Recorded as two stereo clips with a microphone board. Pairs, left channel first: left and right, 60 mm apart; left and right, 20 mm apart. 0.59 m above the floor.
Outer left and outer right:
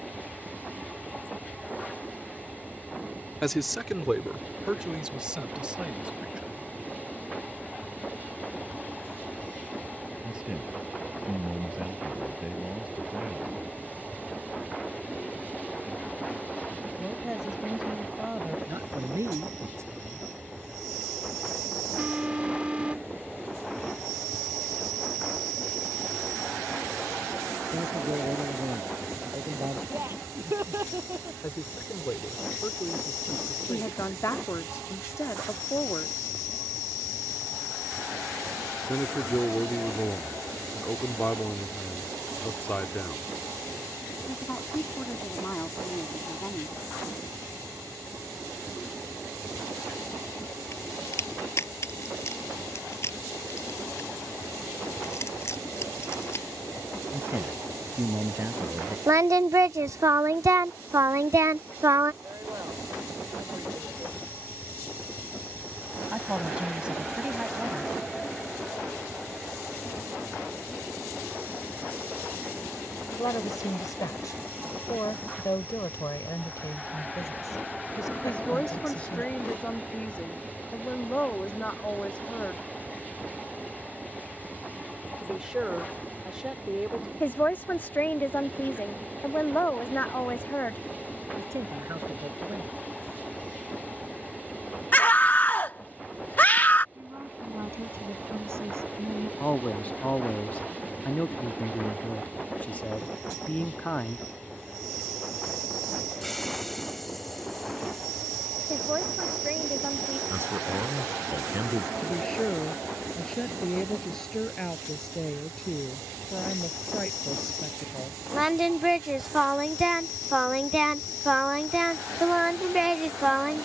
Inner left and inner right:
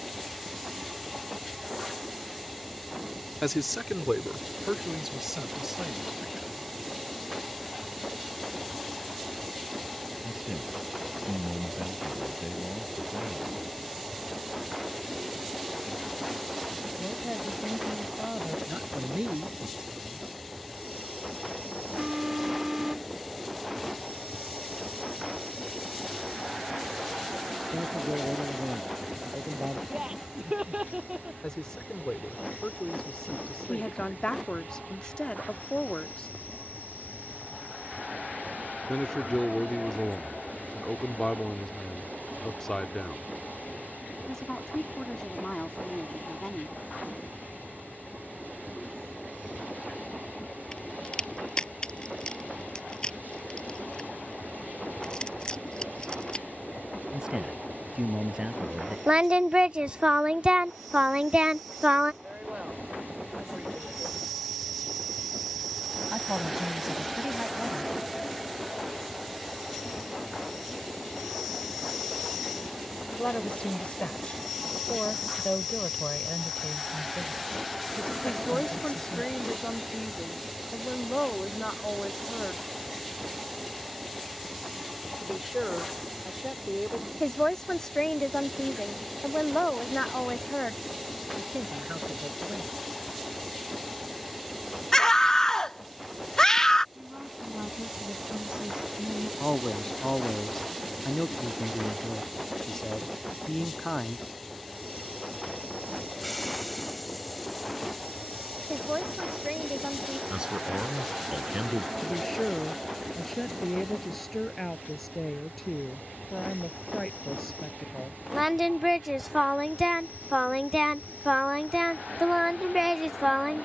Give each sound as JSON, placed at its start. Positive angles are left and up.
{"t": 3.4, "sound": "a man speaking", "side_deg": 5}
{"t": 10.2, "sound": "a man speaking", "side_deg": -15}
{"t": 17.0, "sound": "a woman speaking", "side_deg": -10}
{"t": 18.7, "sound": "a man speaking", "side_deg": -50}
{"t": 22.0, "sound": "an alarm", "side_deg": -20}
{"t": 27.7, "sound": "a man speaking", "side_deg": -75}
{"t": 29.9, "sound": "laughter", "side_deg": -45}
{"t": 31.4, "sound": "a man speaking", "side_deg": 40}
{"t": 33.7, "sound": "a woman speaking", "side_deg": 50}
{"t": 38.9, "sound": "a man speaking", "side_deg": 25}
{"t": 44.2, "sound": "a woman speaking", "side_deg": 30}
{"t": 50.7, "sound": "a crack", "side_deg": 45}
{"t": 57.1, "sound": "a man speaking", "side_deg": -40}
{"t": 59.1, "sound": "singing", "side_deg": -55}
{"t": 62.2, "sound": "a woman speaking", "side_deg": -70}
{"t": 66.1, "sound": "a woman speaking", "side_deg": -15}
{"t": 73.1, "sound": "a woman speaking", "side_deg": 70}
{"t": 78.2, "sound": "a woman speaking", "side_deg": 20}
{"t": 85.2, "sound": "a woman speaking", "side_deg": -15}
{"t": 87.2, "sound": "a woman speaking", "side_deg": 30}
{"t": 91.4, "sound": "a man speaking", "side_deg": -50}
{"t": 94.9, "sound": "a scream", "side_deg": 30}
{"t": 97.0, "sound": "a woman speaking", "side_deg": -40}
{"t": 99.4, "sound": "a man speaking", "side_deg": 25}
{"t": 106.2, "sound": "a hiss", "side_deg": 5}
{"t": 108.7, "sound": "a woman speaking", "side_deg": -15}
{"t": 110.3, "sound": "a man speaking", "side_deg": -40}
{"t": 112.0, "sound": "a woman speaking", "side_deg": 10}
{"t": 118.3, "sound": "singing", "side_deg": -5}